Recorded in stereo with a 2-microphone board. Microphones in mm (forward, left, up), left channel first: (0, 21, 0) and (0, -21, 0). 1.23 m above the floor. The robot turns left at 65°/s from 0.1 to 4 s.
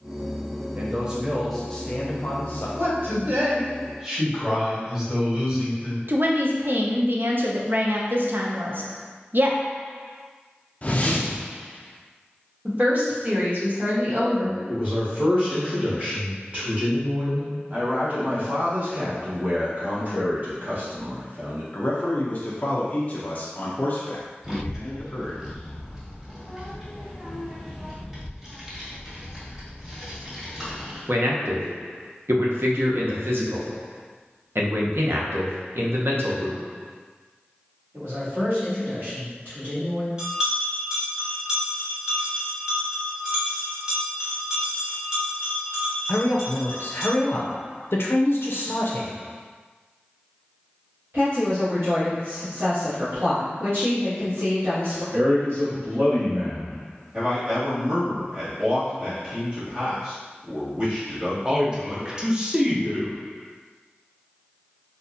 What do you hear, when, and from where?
0.8 s a man speaking: 135° right, 0.7 m; by 2.7 s 100° left, 0.7 m
2.8 s a man speaking: 90° right, 1.6 m; by 6.0 s 170° right, 1.6 m
6.1 s a woman speaking: 55° right (ahead or behind), 0.5 m
10.8 s a whoosh: 35° left (ahead or behind), 0.5 m
12.7 s a woman speaking: 50° right (ahead or behind), 1.2 m
14.7 s a man speaking: 40° right (ahead or behind), 1.8 m
17.7 s a man speaking: 45° right (ahead or behind), 1.2 m
21.7 s a man speaking: 35° left (ahead or behind), 0.5 m
24.4 s a child speaking: 10° right (ahead or behind), 1.5 m
31.1 s a man speaking: 70° right (ahead or behind), 0.7 m
37.9 s a man speaking: 60° right (ahead or behind), 1.8 m
40.2 s a bell: 20° right (ahead or behind), 1.1 m
46.1 s a woman speaking: 70° left (ahead or behind), 0.5 m
51.1 s a woman speaking: 65° right (ahead or behind), 1.4 m
55.1 s a man speaking: 60° right (ahead or behind), 1.3 m
57.1 s a man speaking: 30° right (ahead or behind), 2.0 m
61.5 s a man speaking: 20° right (ahead or behind), 0.6 m